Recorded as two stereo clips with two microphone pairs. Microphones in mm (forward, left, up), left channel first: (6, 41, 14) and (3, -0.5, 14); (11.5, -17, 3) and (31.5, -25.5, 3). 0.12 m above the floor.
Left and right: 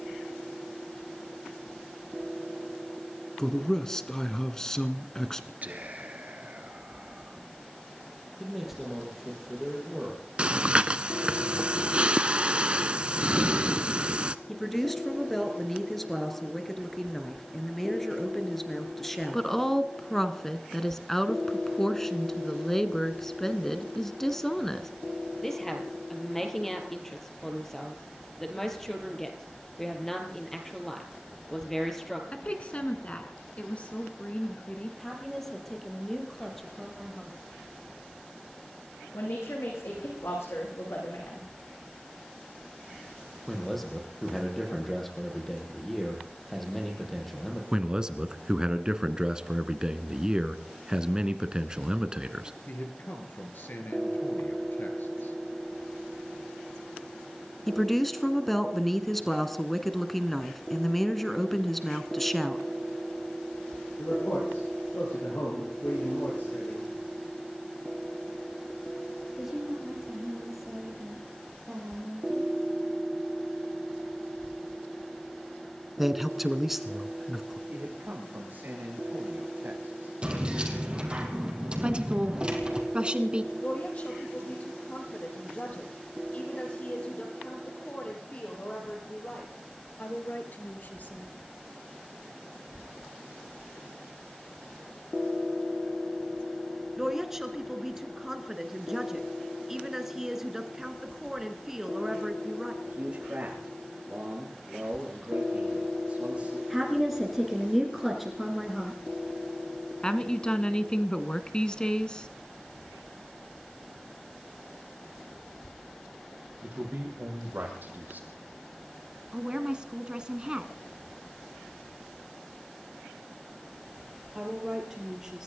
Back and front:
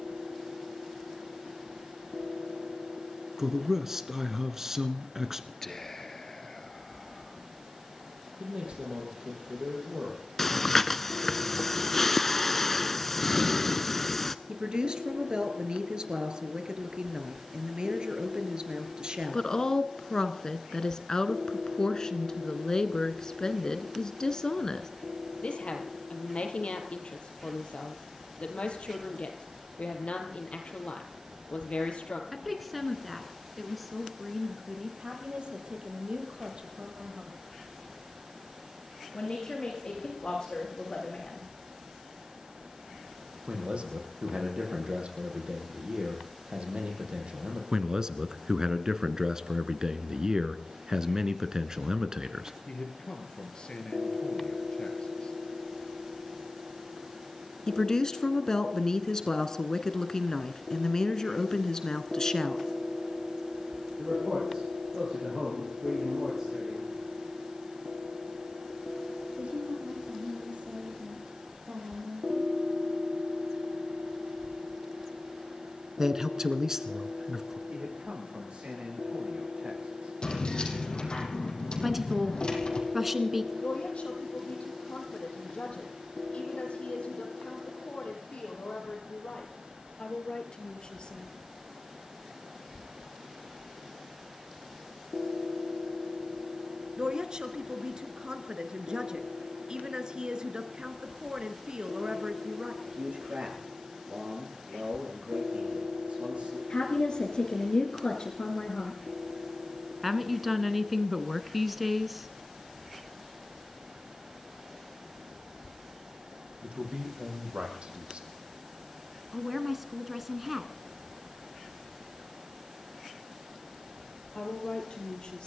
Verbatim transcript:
For the rest, I have some expertise. It makes them all fit for their work. He produced from a belt beneath his blouse a wicked-looking knife, and the manager opened his mouth to shout. But all profit that is out of proportion to the labor expended is dishonest. This habit of making out interests for themselves that most children get who have none in actual life was very strong. I picked some of that. It was so green and pretty. Happiness had taken a new clutch upon my heart. When nature makes a pink lobster look like a man. Queen Elizabeth, who had a different dress for every day of the year, has many potential imitators. Queen Elizabeth, who had a different dress for every day of the year, has many potential imitators. He had come from San Antonio, Texas. He produced from a belt beneath his blouse a wicked-looking knife, and the manager opened his mouth to shout. The reports closer to home bring you more exciting. Did you not like the Henry say that? They had helped to release the rope, and of course. He had come from San Antonio, Texas. twenty-four. Russian beak. Your young children will be confident and judging, even as he is who does count the cord and feel however it be right. I will write to you, she said. Nor yet shall people be too confident in judging, even as he is who doth count the corn and field, or ever it be right. Huge craft, long, low, and great beam. Happiness had taken a new clutch upon my heart. Haven't you done anything but work these days? It will be all right, Lisa. I'll wear my school dress and hat. I will write to you, she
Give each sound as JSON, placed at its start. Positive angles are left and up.
{"t": 3.4, "sound": "a man speaking", "azimuth_deg": 20, "distance_m": 1.4}
{"t": 5.6, "sound": "whispering", "azimuth_deg": -135, "distance_m": 1.9}
{"t": 8.4, "sound": "a man speaking", "azimuth_deg": -10, "distance_m": 4.5}
{"t": 10.4, "sound": "breathing", "azimuth_deg": -135, "distance_m": 0.7}
{"t": 14.5, "sound": "a woman speaking", "azimuth_deg": 5, "distance_m": 2.5}
{"t": 19.3, "sound": "a woman speaking", "azimuth_deg": 155, "distance_m": 1.2}
{"t": 25.4, "sound": "a woman speaking", "azimuth_deg": 165, "distance_m": 3.5}
{"t": 32.3, "sound": "a woman speaking", "azimuth_deg": 65, "distance_m": 1.7}
{"t": 35.0, "sound": "a woman speaking", "azimuth_deg": 5, "distance_m": 4.5}
{"t": 39.1, "sound": "a woman speaking", "azimuth_deg": 95, "distance_m": 8.0}
{"t": 43.5, "sound": "a man speaking", "azimuth_deg": 0, "distance_m": 4.5}
{"t": 47.7, "sound": "a man speaking", "azimuth_deg": -40, "distance_m": 1.3}
{"t": 52.7, "sound": "a man speaking", "azimuth_deg": 115, "distance_m": 3.0}
{"t": 57.7, "sound": "a woman speaking", "azimuth_deg": 165, "distance_m": 1.3}
{"t": 64.0, "sound": "a man speaking", "azimuth_deg": 50, "distance_m": 9.5}
{"t": 69.4, "sound": "a woman speaking", "azimuth_deg": -15, "distance_m": 7.5}
{"t": 76.0, "sound": "a man speaking", "azimuth_deg": -15, "distance_m": 1.1}
{"t": 77.7, "sound": "a man speaking", "azimuth_deg": -50, "distance_m": 7.5}
{"t": 80.2, "sound": "keys jangling", "azimuth_deg": -160, "distance_m": 3.0}
{"t": 81.8, "sound": "a woman speaking", "azimuth_deg": -85, "distance_m": 1.1}
{"t": 83.6, "sound": "a woman speaking", "azimuth_deg": 140, "distance_m": 5.5}
{"t": 90.0, "sound": "a woman speaking", "azimuth_deg": 120, "distance_m": 3.0}
{"t": 97.0, "sound": "a woman speaking", "azimuth_deg": -20, "distance_m": 1.6}
{"t": 102.8, "sound": "a man speaking", "azimuth_deg": -30, "distance_m": 8.0}
{"t": 106.7, "sound": "a woman speaking", "azimuth_deg": 175, "distance_m": 2.0}
{"t": 110.0, "sound": "a woman speaking", "azimuth_deg": 50, "distance_m": 1.1}
{"t": 116.6, "sound": "a man speaking", "azimuth_deg": -55, "distance_m": 4.5}
{"t": 119.3, "sound": "a woman speaking", "azimuth_deg": -85, "distance_m": 1.1}
{"t": 124.3, "sound": "a woman speaking", "azimuth_deg": -170, "distance_m": 2.5}